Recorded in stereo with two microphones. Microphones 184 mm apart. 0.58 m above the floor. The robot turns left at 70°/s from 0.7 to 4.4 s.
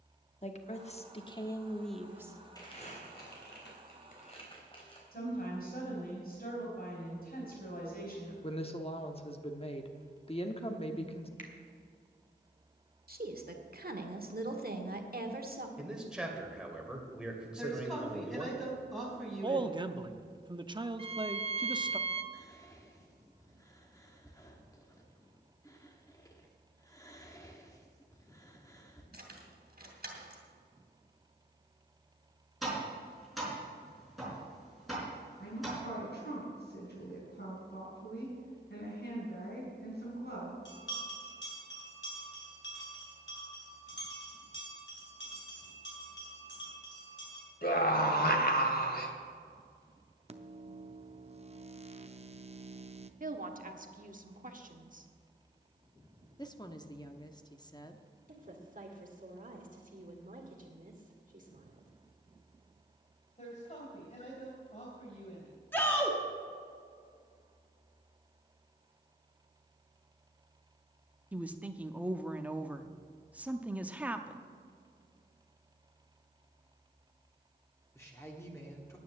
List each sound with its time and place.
0.4 s a woman speaking: 85° left, 1.1 m; by 2.4 s 30° right, 1.1 m
2.5 s crumpling: 20° left (ahead or behind), 3.5 m; by 5.0 s 30° left (ahead or behind), 3.5 m
5.1 s a woman speaking: 55° left (ahead or behind), 4 m
8.4 s a woman speaking: 30° left (ahead or behind), 0.9 m
11.4 s a finger snap: 45° left (ahead or behind), 1.4 m
13.1 s a woman speaking: 55° right (ahead or behind), 1.4 m
15.8 s a man speaking: 5° right (ahead or behind), 2 m
17.6 s a man speaking: centre (ahead or behind), 4 m
19.4 s a man speaking: 25° right (ahead or behind), 0.6 m
21.0 s a violin: 30° right (ahead or behind), 0.7 m
22.3 s whispering: 15° left (ahead or behind), 1.0 m
29.1 s keys jangling: 55° right (ahead or behind), 2 m
32.6 s tapping: centre (ahead or behind), 4.5 m
35.4 s a woman speaking: 65° left (ahead or behind), 4 m
40.6 s a bell: 80° left, 3.5 m
47.6 s a scream: 55° left (ahead or behind), 2 m
50.3 s a microwave: 35° right (ahead or behind), 0.5 m
53.2 s a woman speaking: 45° right (ahead or behind), 1.2 m
56.4 s a woman speaking: 20° left (ahead or behind), 0.8 m
58.3 s a woman speaking: 45° right (ahead or behind), 2 m
63.4 s a man speaking: 40° left (ahead or behind), 3 m
65.7 s a shout: 10° left (ahead or behind), 1.3 m
71.3 s a woman speaking: 10° right (ahead or behind), 0.6 m
78.0 s a man speaking: 15° left (ahead or behind), 1.6 m